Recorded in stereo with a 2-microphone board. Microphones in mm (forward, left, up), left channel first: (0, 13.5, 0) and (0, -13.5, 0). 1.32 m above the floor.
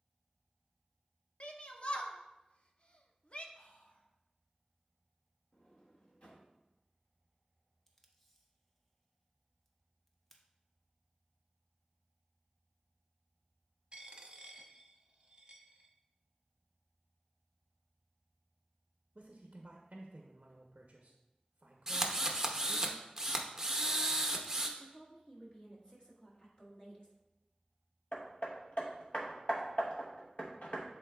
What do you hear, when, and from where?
1.4 s a shout: 45° left (ahead or behind), 0.8 m
3.5 s whispering: 55° left (ahead or behind), 1.6 m
5.5 s a sliding door: 50° left (ahead or behind), 1.8 m
7.9 s tape being pulled: 10° left (ahead or behind), 0.7 m
13.9 s a dropped coin: 40° right (ahead or behind), 0.9 m
19.1 s a man speaking: 55° right (ahead or behind), 0.8 m
21.9 s a drill: 15° right (ahead or behind), 0.7 m
24.8 s a woman speaking: 35° left (ahead or behind), 1.6 m
28.1 s hammering: 55° left (ahead or behind), 1.0 m